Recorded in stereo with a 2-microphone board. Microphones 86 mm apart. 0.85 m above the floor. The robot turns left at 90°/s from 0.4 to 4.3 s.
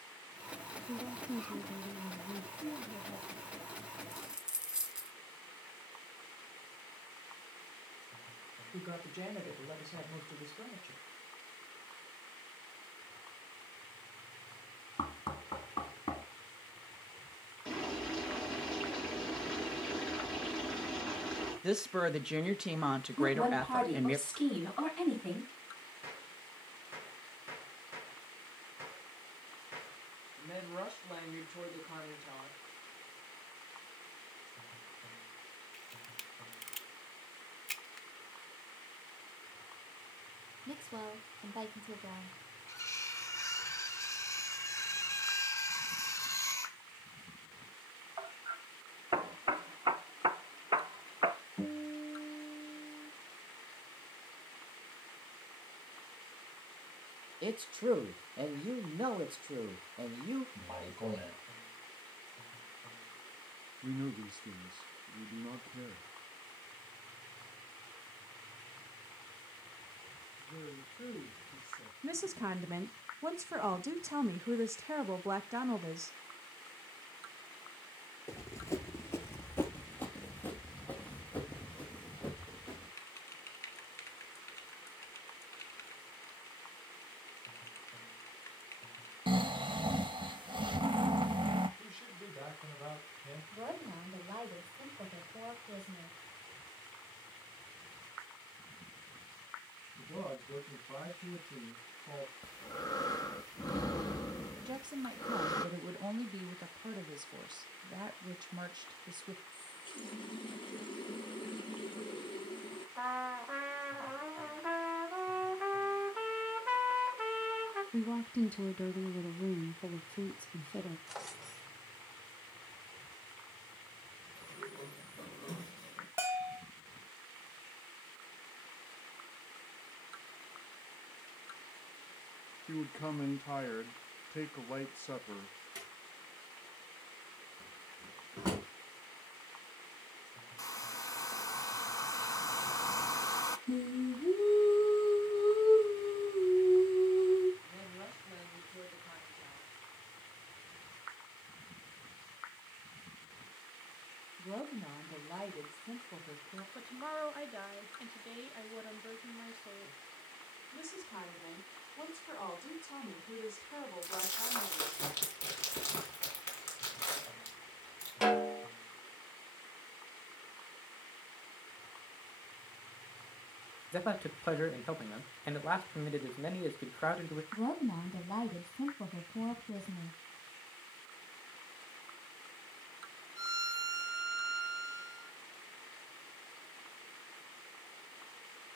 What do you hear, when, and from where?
0.9 s a woman speaking: 150° right, 0.8 m; by 2.4 s 70° left, 0.8 m
2.5 s a woman speaking: 155° left, 1.8 m; by 3.6 s 65° left, 1.8 m
4.1 s a dropped coin: 5° left (ahead or behind), 1.3 m; by 5.1 s 10° right (ahead or behind), 1.3 m
8.7 s a woman speaking: 35° right (ahead or behind), 3.5 m
15.0 s knocking: 70° left (ahead or behind), 1.5 m
17.6 s boiling: 5° left (ahead or behind), 5 m
21.6 s a woman speaking: 10° right (ahead or behind), 0.7 m
23.2 s a woman speaking: 5° left (ahead or behind), 5 m
26.0 s a gunshot: 25° right (ahead or behind), 3.5 m
30.4 s a woman speaking: 10° right (ahead or behind), 5 m
35.7 s a camera shutter: 5° left (ahead or behind), 0.5 m
40.7 s a woman speaking: 65° right (ahead or behind), 1.6 m
42.7 s cutlery clinking: 35° left (ahead or behind), 0.6 m
48.2 s hammering: 60° right (ahead or behind), 0.7 m
51.6 s a guitar: 5° left (ahead or behind), 5.5 m
57.4 s a man speaking: 70° right (ahead or behind), 1.1 m
60.5 s a man speaking: 60° right (ahead or behind), 4.5 m
63.8 s a man speaking: 60° right (ahead or behind), 0.6 m
70.4 s a woman speaking: 65° left (ahead or behind), 1.8 m
72.0 s a woman speaking: 35° right (ahead or behind), 0.8 m
78.3 s running footsteps: 30° left (ahead or behind), 0.9 m; by 82.9 s 15° left (ahead or behind), 3 m
83.0 s typing on a keyboard: 30° left (ahead or behind), 1.2 m
89.3 s snoring: 65° right (ahead or behind), 0.7 m
91.8 s a man speaking: 5° right (ahead or behind), 5 m
93.5 s a woman speaking: 60° right (ahead or behind), 4 m
100.0 s a man speaking: 5° left (ahead or behind), 6 m
102.4 s breathing: 40° left (ahead or behind), 1.0 m
104.7 s a woman speaking: 55° right (ahead or behind), 1.0 m
109.5 s a running tap: 70° left (ahead or behind), 0.8 m
113.0 s a trumpet: 15° right (ahead or behind), 1.2 m
117.9 s a woman speaking: 15° left (ahead or behind), 0.6 m
121.1 s a drawer: 5° right (ahead or behind), 1.1 m
124.3 s a sliding door: 55° left (ahead or behind), 3 m
126.2 s a bell: 30° right (ahead or behind), 1.1 m
132.7 s a man speaking: 25° left (ahead or behind), 0.8 m
135.8 s a drawer: 45° right (ahead or behind), 4 m
140.6 s a hair dryer: 40° left (ahead or behind), 0.6 m
143.7 s singing: 75° left (ahead or behind), 1.7 m
147.6 s a woman speaking: 10° right (ahead or behind), 4 m
154.4 s a woman speaking: 5° right (ahead or behind), 2 m
156.8 s a woman speaking: 15° right (ahead or behind), 0.9 m
160.7 s a woman speaking: 30° left (ahead or behind), 4 m
164.0 s crumpling: 30° left (ahead or behind), 3 m
168.2 s a snare drum: 5° right (ahead or behind), 3 m
173.9 s a man speaking: 20° left (ahead or behind), 1.2 m
177.5 s a woman speaking: 50° left (ahead or behind), 1.2 m
183.4 s a violin: 40° right (ahead or behind), 1.3 m